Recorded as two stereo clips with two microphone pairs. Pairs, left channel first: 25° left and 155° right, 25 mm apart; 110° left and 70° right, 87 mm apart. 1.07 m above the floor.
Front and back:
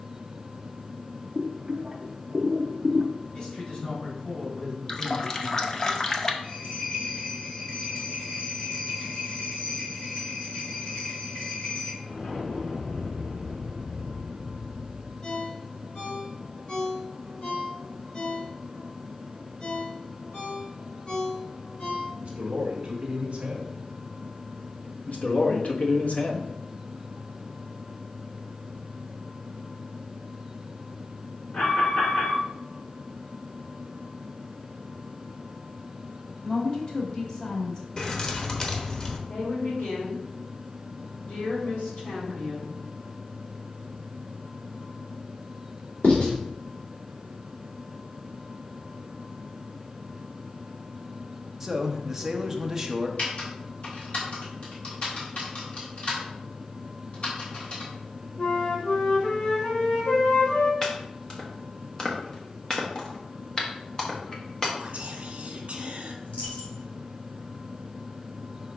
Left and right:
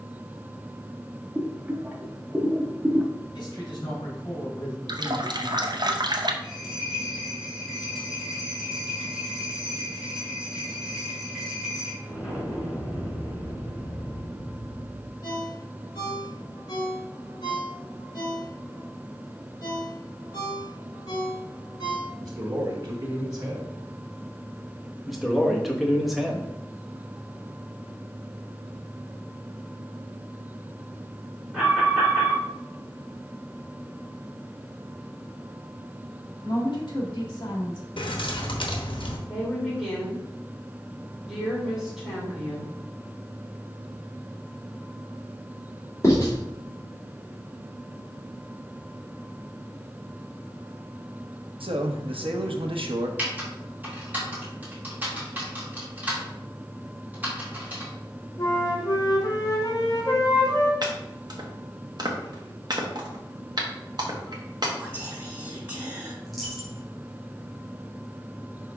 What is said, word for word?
History does not record within the Mister Laurie took it in his hand. Mister Laurie took it in his hand. Moment or two of deep silence. May we begin? Dear Miss Champion. So, the sailors went ashore.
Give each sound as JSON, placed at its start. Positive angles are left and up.
{"t": 1.4, "sound": "boiling", "azimuth_deg": -100, "distance_m": 0.9}
{"t": 3.3, "sound": "a man speaking", "azimuth_deg": 70, "distance_m": 3.5}
{"t": 4.9, "sound": "a running tap", "azimuth_deg": -35, "distance_m": 0.6}
{"t": 6.4, "sound": "a bell", "azimuth_deg": 15, "distance_m": 2.5}
{"t": 12.0, "sound": "an explosion", "azimuth_deg": 15, "distance_m": 3.0}
{"t": 15.2, "sound": "a ringtone", "azimuth_deg": 70, "distance_m": 2.5}
{"t": 22.2, "sound": "a man speaking", "azimuth_deg": -115, "distance_m": 1.2}
{"t": 25.1, "sound": "a man speaking", "azimuth_deg": 20, "distance_m": 1.3}
{"t": 31.5, "sound": "an alarm", "azimuth_deg": 15, "distance_m": 2.5}
{"t": 36.4, "sound": "a woman speaking", "azimuth_deg": 70, "distance_m": 2.0}
{"t": 38.0, "sound": "keys jangling", "azimuth_deg": 85, "distance_m": 0.9}
{"t": 39.3, "sound": "a woman speaking", "azimuth_deg": 20, "distance_m": 3.0}
{"t": 46.0, "sound": "writing", "azimuth_deg": 50, "distance_m": 2.0}
{"t": 51.6, "sound": "a man speaking", "azimuth_deg": -75, "distance_m": 0.9}
{"t": 53.2, "sound": "typing on a keyboard", "azimuth_deg": 0, "distance_m": 2.5}
{"t": 58.4, "sound": "a flute", "azimuth_deg": 60, "distance_m": 1.4}
{"t": 60.8, "sound": "chopping", "azimuth_deg": -30, "distance_m": 1.2}
{"t": 64.8, "sound": "whispering", "azimuth_deg": -120, "distance_m": 1.5}
{"t": 66.2, "sound": "a dropped coin", "azimuth_deg": 20, "distance_m": 3.0}